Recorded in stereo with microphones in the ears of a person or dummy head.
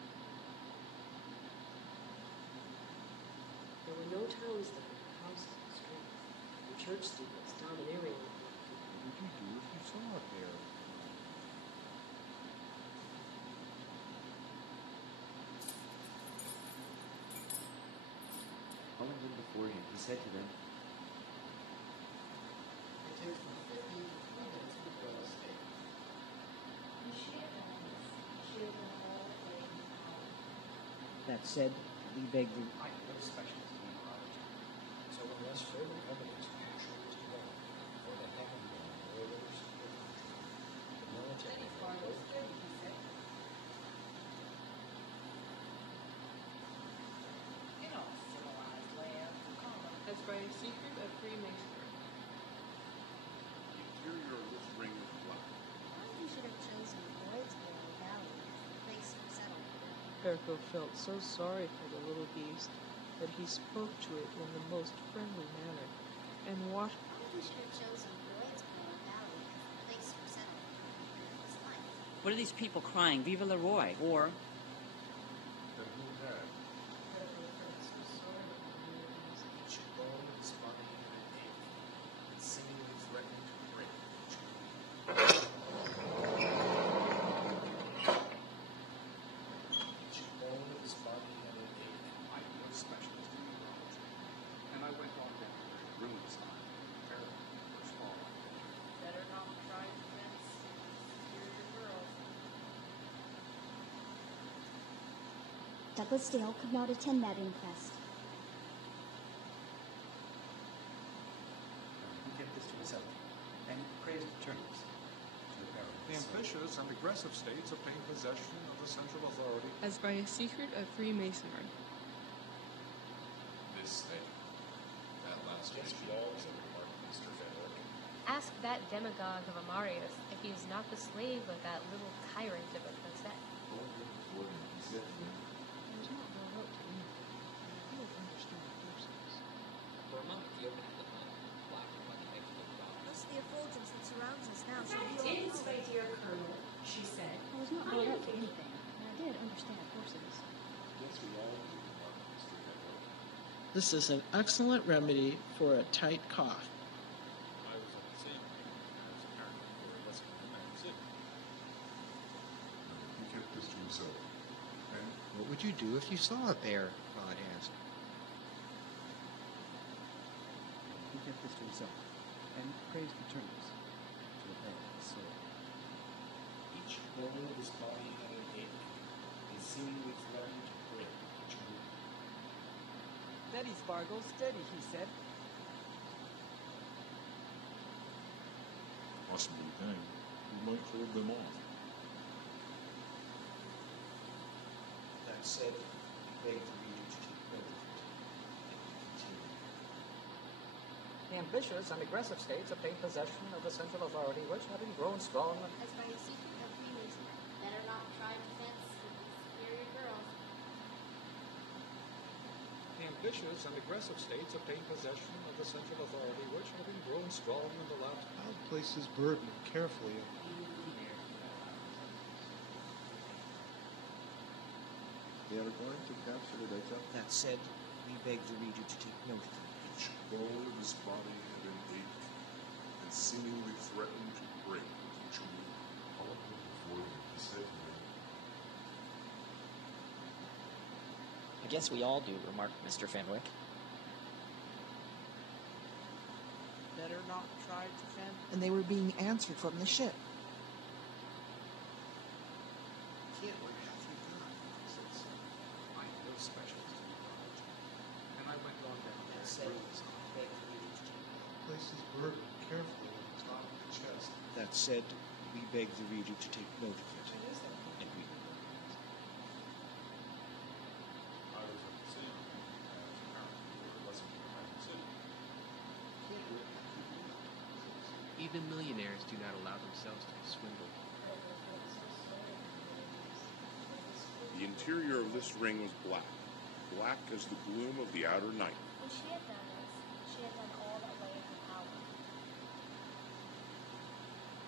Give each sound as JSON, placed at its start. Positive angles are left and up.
{"t": 3.9, "sound": "a woman speaking", "side_deg": -10, "distance_m": 4.5}
{"t": 8.9, "sound": "a man speaking", "side_deg": -40, "distance_m": 1.3}
{"t": 15.6, "sound": "keys jangling", "side_deg": 10, "distance_m": 3.5}
{"t": 19.0, "sound": "a man speaking", "side_deg": -65, "distance_m": 2.0}
{"t": 23.0, "sound": "a man speaking", "side_deg": -65, "distance_m": 9.5}
{"t": 27.0, "sound": "a woman speaking", "side_deg": 35, "distance_m": 5.5}
{"t": 31.3, "sound": "a man speaking", "side_deg": 45, "distance_m": 0.7}
{"t": 32.8, "sound": "a man speaking", "side_deg": -15, "distance_m": 5.0}
{"t": 35.1, "sound": "a man speaking", "side_deg": 20, "distance_m": 5.5}
{"t": 41.5, "sound": "a man speaking", "side_deg": -35, "distance_m": 8.5}
{"t": 47.8, "sound": "a woman speaking", "side_deg": 10, "distance_m": 6.5}
{"t": 50.1, "sound": "a woman speaking", "side_deg": -5, "distance_m": 5.0}
{"t": 53.7, "sound": "a man speaking", "side_deg": -55, "distance_m": 1.6}
{"t": 55.9, "sound": "a woman speaking", "side_deg": -55, "distance_m": 2.5}
{"t": 60.2, "sound": "a woman speaking", "side_deg": 5, "distance_m": 0.5}
{"t": 67.0, "sound": "a woman speaking", "side_deg": -75, "distance_m": 3.5}
{"t": 72.2, "sound": "a woman speaking", "side_deg": 50, "distance_m": 0.5}
{"t": 75.8, "sound": "a man speaking", "side_deg": -25, "distance_m": 5.0}
{"t": 77.1, "sound": "a woman speaking", "side_deg": -80, "distance_m": 5.5}
{"t": 79.5, "sound": "a man speaking", "side_deg": -85, "distance_m": 4.5}
{"t": 85.1, "sound": "a sliding door", "side_deg": -20, "distance_m": 3.0}
{"t": 90.0, "sound": "a man speaking", "side_deg": 30, "distance_m": 5.5}
{"t": 92.3, "sound": "a man speaking", "side_deg": -60, "distance_m": 3.0}
{"t": 99.0, "sound": "a woman speaking", "side_deg": 5, "distance_m": 6.0}
{"t": 106.0, "sound": "a woman speaking", "side_deg": -15, "distance_m": 0.9}
{"t": 112.0, "sound": "a man speaking", "side_deg": -55, "distance_m": 5.0}
{"t": 116.1, "sound": "a man speaking", "side_deg": -80, "distance_m": 1.9}
{"t": 119.8, "sound": "a woman speaking", "side_deg": -40, "distance_m": 0.5}
{"t": 123.6, "sound": "a man speaking", "side_deg": -65, "distance_m": 4.5}
{"t": 125.6, "sound": "a man speaking", "side_deg": 30, "distance_m": 5.5}
{"t": 128.3, "sound": "a woman speaking", "side_deg": 0, "distance_m": 1.2}
{"t": 133.7, "sound": "a man speaking", "side_deg": -20, "distance_m": 7.5}
{"t": 135.9, "sound": "a woman speaking", "side_deg": -35, "distance_m": 1.5}
{"t": 140.1, "sound": "a man speaking", "side_deg": -35, "distance_m": 3.5}
{"t": 143.1, "sound": "a woman speaking", "side_deg": -50, "distance_m": 0.8}
{"t": 144.8, "sound": "a woman speaking", "side_deg": -80, "distance_m": 5.5}
{"t": 147.5, "sound": "a woman speaking", "side_deg": -35, "distance_m": 1.5}
{"t": 150.9, "sound": "a man speaking", "side_deg": -30, "distance_m": 2.5}
{"t": 153.7, "sound": "a woman speaking", "side_deg": 55, "distance_m": 0.6}
{"t": 157.7, "sound": "a man speaking", "side_deg": 55, "distance_m": 1.3}
{"t": 162.9, "sound": "a man speaking", "side_deg": -55, "distance_m": 7.5}
{"t": 165.3, "sound": "a man speaking", "side_deg": -45, "distance_m": 1.0}
{"t": 170.9, "sound": "a man speaking", "side_deg": -25, "distance_m": 0.9}
{"t": 176.7, "sound": "a man speaking", "side_deg": 40, "distance_m": 6.5}
{"t": 183.5, "sound": "a man speaking", "side_deg": -10, "distance_m": 0.9}
{"t": 189.3, "sound": "a man speaking", "side_deg": -75, "distance_m": 1.4}
{"t": 195.2, "sound": "a man speaking", "side_deg": -85, "distance_m": 6.0}
{"t": 201.3, "sound": "a man speaking", "side_deg": -20, "distance_m": 1.7}
{"t": 205.8, "sound": "a woman speaking", "side_deg": -75, "distance_m": 2.5}
{"t": 207.6, "sound": "a woman speaking", "side_deg": -30, "distance_m": 3.0}
{"t": 213.0, "sound": "a man speaking", "side_deg": 40, "distance_m": 1.6}
{"t": 218.4, "sound": "a man speaking", "side_deg": -45, "distance_m": 1.2}
{"t": 220.4, "sound": "a man speaking", "side_deg": -10, "distance_m": 6.5}
{"t": 225.5, "sound": "a man speaking", "side_deg": 35, "distance_m": 1.3}
{"t": 227.1, "sound": "a man speaking", "side_deg": -70, "distance_m": 0.9}
{"t": 229.8, "sound": "a man speaking", "side_deg": -70, "distance_m": 3.5}
{"t": 236.1, "sound": "a man speaking", "side_deg": 20, "distance_m": 6.0}
{"t": 241.6, "sound": "a man speaking", "side_deg": -25, "distance_m": 0.6}
{"t": 247.0, "sound": "a woman speaking", "side_deg": 15, "distance_m": 0.6}
{"t": 248.5, "sound": "a woman speaking", "side_deg": -20, "distance_m": 0.6}
{"t": 253.2, "sound": "a man speaking", "side_deg": -80, "distance_m": 3.5}
{"t": 255.9, "sound": "a man speaking", "side_deg": -75, "distance_m": 4.0}
{"t": 259.3, "sound": "a man speaking", "side_deg": -85, "distance_m": 5.5}
{"t": 261.3, "sound": "a man speaking", "side_deg": -60, "distance_m": 6.5}
{"t": 264.5, "sound": "a man speaking", "side_deg": 40, "distance_m": 0.8}
{"t": 267.3, "sound": "a woman speaking", "side_deg": -80, "distance_m": 5.0}
{"t": 271.5, "sound": "a man speaking", "side_deg": 15, "distance_m": 4.5}
{"t": 276.1, "sound": "a man speaking", "side_deg": -80, "distance_m": 3.5}
{"t": 278.4, "sound": "a man speaking", "side_deg": 0, "distance_m": 1.0}
{"t": 281.2, "sound": "a woman speaking", "side_deg": -60, "distance_m": 6.5}
{"t": 284.5, "sound": "a man speaking", "side_deg": 45, "distance_m": 0.6}
{"t": 289.0, "sound": "a woman speaking", "side_deg": -20, "distance_m": 2.5}